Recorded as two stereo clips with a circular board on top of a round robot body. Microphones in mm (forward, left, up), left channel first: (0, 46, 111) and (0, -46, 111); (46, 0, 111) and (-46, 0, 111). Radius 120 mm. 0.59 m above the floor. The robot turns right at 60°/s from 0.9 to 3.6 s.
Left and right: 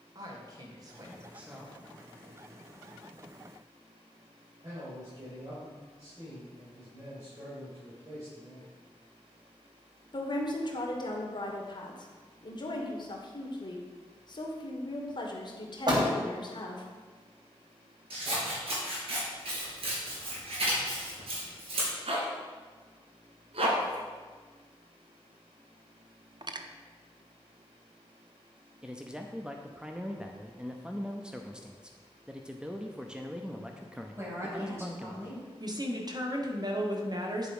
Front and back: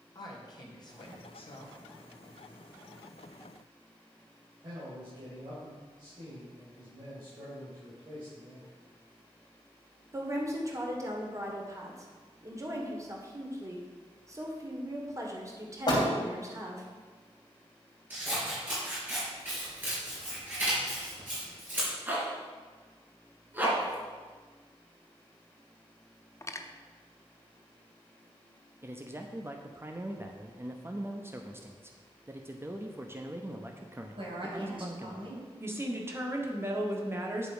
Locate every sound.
0.1 s a man speaking: 45° right, 2.5 m; by 1.8 s 10° left, 2.5 m
4.6 s a man speaking: 140° right, 4 m
10.1 s a woman speaking: 125° left, 2.5 m
15.9 s a door slam: 45° right, 3 m
18.1 s scissors: 110° right, 4.5 m
22.1 s a zipper: 110° right, 1.9 m
26.4 s cutlery clinking: 55° right, 0.7 m
28.8 s a man speaking: 160° right, 1.0 m
34.2 s a woman speaking: 150° right, 4 m
35.6 s a woman speaking: 120° right, 1.8 m